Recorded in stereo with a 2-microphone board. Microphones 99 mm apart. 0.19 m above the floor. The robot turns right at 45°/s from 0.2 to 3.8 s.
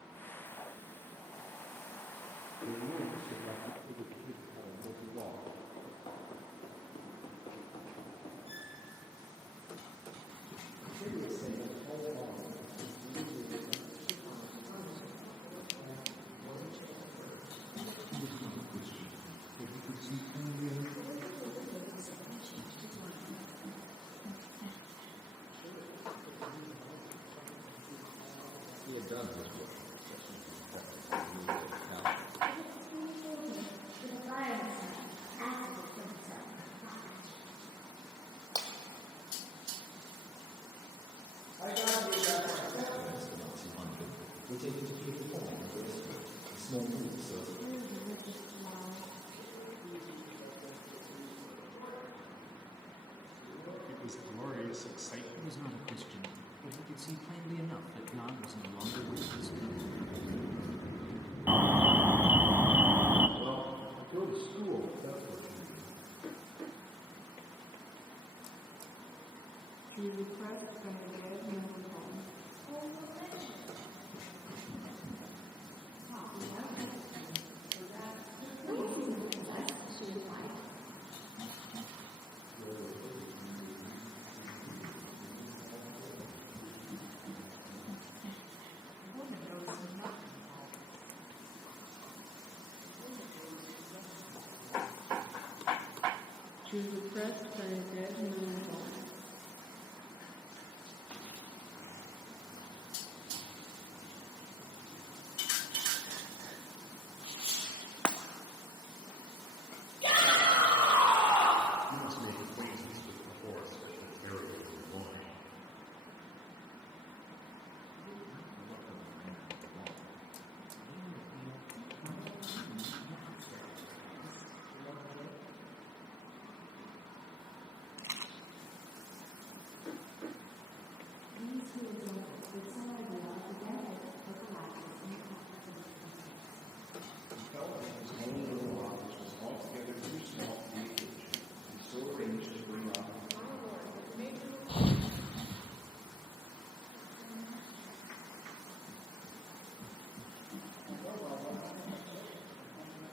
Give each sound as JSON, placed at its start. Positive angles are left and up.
{"t": 2.6, "sound": "a man speaking", "azimuth_deg": -145, "distance_m": 2.5}
{"t": 5.5, "sound": "footsteps", "side_deg": 55, "distance_m": 5.5}
{"t": 8.4, "sound": "a squeak", "side_deg": -80, "distance_m": 2.5}
{"t": 10.8, "sound": "a man speaking", "side_deg": 10, "distance_m": 4.0}
{"t": 14.2, "sound": "a man speaking", "side_deg": 70, "distance_m": 7.0}
{"t": 18.1, "sound": "a man speaking", "side_deg": -10, "distance_m": 3.0}
{"t": 20.9, "sound": "a woman speaking", "side_deg": -10, "distance_m": 6.0}
{"t": 25.5, "sound": "a man speaking", "side_deg": 65, "distance_m": 5.0}
{"t": 28.9, "sound": "a man speaking", "side_deg": -60, "distance_m": 2.5}
{"t": 32.5, "sound": "a woman speaking", "side_deg": -20, "distance_m": 3.0}
{"t": 38.5, "sound": "breaking glass", "side_deg": 45, "distance_m": 1.5}
{"t": 41.6, "sound": "a woman speaking", "side_deg": 30, "distance_m": 5.5}
{"t": 43.0, "sound": "a man speaking", "side_deg": -5, "distance_m": 5.0}
{"t": 47.6, "sound": "a woman speaking", "side_deg": 40, "distance_m": 1.4}
{"t": 49.4, "sound": "a man speaking", "side_deg": 80, "distance_m": 5.5}
{"t": 53.9, "sound": "a man speaking", "side_deg": -5, "distance_m": 1.7}
{"t": 55.4, "sound": "a man speaking", "side_deg": 0, "distance_m": 1.4}
{"t": 58.8, "sound": "a sliding door", "side_deg": 40, "distance_m": 1.2}
{"t": 61.5, "sound": "an alarm", "side_deg": -20, "distance_m": 0.7}
{"t": 63.4, "sound": "a man speaking", "side_deg": -55, "distance_m": 3.0}
{"t": 69.9, "sound": "a woman speaking", "side_deg": 20, "distance_m": 1.7}
{"t": 72.6, "sound": "a woman speaking", "side_deg": -15, "distance_m": 7.0}
{"t": 76.1, "sound": "a woman speaking", "side_deg": -30, "distance_m": 5.0}
{"t": 78.7, "sound": "a woman speaking", "side_deg": -55, "distance_m": 4.5}
{"t": 82.5, "sound": "a man speaking", "side_deg": 80, "distance_m": 7.0}
{"t": 89.0, "sound": "a woman speaking", "side_deg": -25, "distance_m": 1.8}
{"t": 92.9, "sound": "a woman speaking", "side_deg": -55, "distance_m": 4.0}
{"t": 96.7, "sound": "a woman speaking", "side_deg": 10, "distance_m": 2.0}
{"t": 101.1, "sound": "footsteps", "side_deg": 15, "distance_m": 3.5}
{"t": 108.0, "sound": "breaking glass", "side_deg": 10, "distance_m": 0.9}
{"t": 110.0, "sound": "a shout", "side_deg": 55, "distance_m": 5.0}
{"t": 111.9, "sound": "a man speaking", "side_deg": 40, "distance_m": 2.5}
{"t": 118.0, "sound": "a man speaking", "side_deg": -20, "distance_m": 1.9}
{"t": 122.0, "sound": "a man speaking", "side_deg": 70, "distance_m": 4.0}
{"t": 128.0, "sound": "a rattle", "side_deg": -25, "distance_m": 0.6}
{"t": 131.3, "sound": "a woman speaking", "side_deg": 20, "distance_m": 2.5}
{"t": 137.4, "sound": "a man speaking", "side_deg": -10, "distance_m": 3.5}
{"t": 143.3, "sound": "a woman speaking", "side_deg": 10, "distance_m": 4.0}
{"t": 144.7, "sound": "a thud", "side_deg": 80, "distance_m": 0.9}
{"t": 146.9, "sound": "a woman speaking", "side_deg": -50, "distance_m": 4.0}
{"t": 150.9, "sound": "a man speaking", "side_deg": 50, "distance_m": 5.0}